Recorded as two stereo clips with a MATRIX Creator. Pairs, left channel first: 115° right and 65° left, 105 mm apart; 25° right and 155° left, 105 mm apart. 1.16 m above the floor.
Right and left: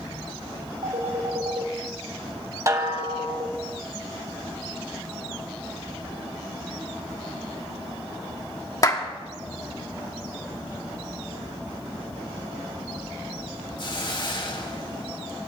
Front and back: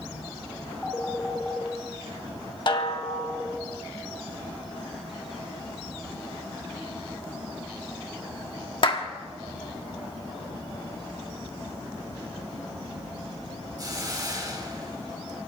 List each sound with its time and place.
0.8 s a phone ringing: 60° left, 2.5 m
2.7 s a snare drum: 10° left, 2 m
8.8 s a clap: 60° right, 1.6 m
13.8 s a hiss: 150° right, 2.5 m